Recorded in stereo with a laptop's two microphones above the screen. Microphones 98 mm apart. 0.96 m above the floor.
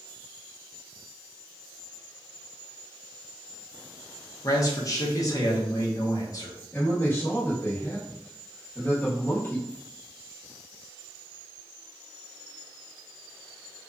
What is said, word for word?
Ransford shook his head and made no answer. And when they saw that they hadn't, and that the monkey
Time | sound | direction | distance
4.4 | a man speaking | 35° left (ahead or behind) | 0.8 m
6.7 | a man speaking | 25° left (ahead or behind) | 1.1 m